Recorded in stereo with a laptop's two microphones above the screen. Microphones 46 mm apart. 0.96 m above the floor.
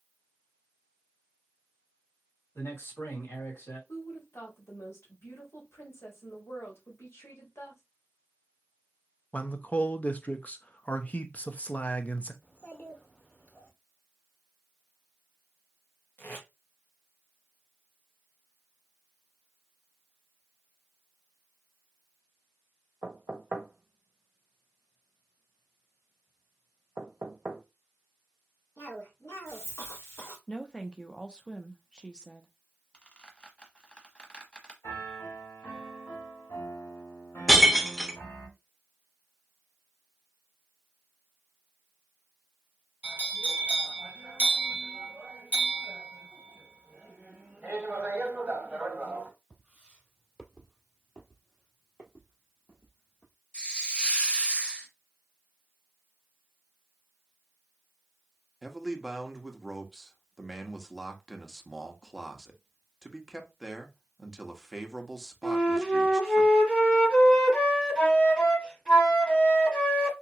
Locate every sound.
2.5 s a man speaking: 65° left (ahead or behind), 2.5 m
3.9 s a woman speaking: 75° left (ahead or behind), 2 m
9.3 s a man speaking: 35° left (ahead or behind), 0.7 m
12.4 s a child speaking: 40° left (ahead or behind), 1.9 m
16.2 s tape being pulled: 40° left (ahead or behind), 1.2 m
23.0 s knocking: 30° right (ahead or behind), 0.7 m
28.8 s a cough: 75° left (ahead or behind), 2.5 m
30.5 s a woman speaking: 15° left (ahead or behind), 0.6 m
32.9 s a squeak: 20° left (ahead or behind), 0.8 m
34.8 s a piano: 80° left, 2.5 m
37.5 s breaking glass: 10° left (ahead or behind), 1.0 m
43.0 s a bell: 30° right (ahead or behind), 1.1 m
49.5 s footsteps: 25° right (ahead or behind), 1.7 m; by 53.3 s 45° left (ahead or behind), 2.5 m
53.5 s a hiss: 20° left (ahead or behind), 0.7 m
58.6 s a man speaking: 5° right (ahead or behind), 1.1 m
65.4 s a flute: 20° left (ahead or behind), 1.0 m